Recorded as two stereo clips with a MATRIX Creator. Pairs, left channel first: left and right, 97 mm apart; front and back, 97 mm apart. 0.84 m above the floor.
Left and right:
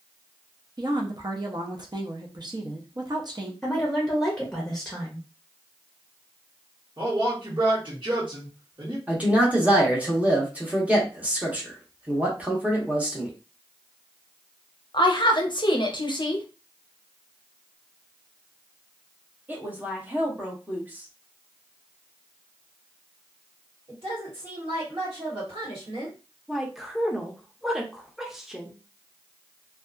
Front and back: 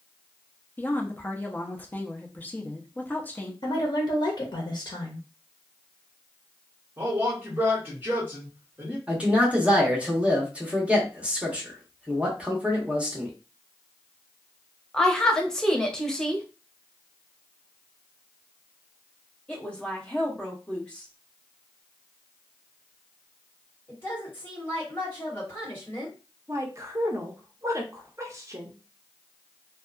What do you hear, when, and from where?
0.8 s a woman speaking: 65° right, 0.6 m
3.6 s a woman speaking: 5° left, 0.7 m
7.0 s a man speaking: 115° right, 1.1 m
9.1 s a man speaking: 130° right, 0.9 m
14.9 s a woman speaking: 85° left, 0.6 m
19.5 s a woman speaking: 55° right, 0.8 m
23.9 s a woman speaking: 65° right, 1.7 m
26.5 s a woman speaking: 175° right, 0.6 m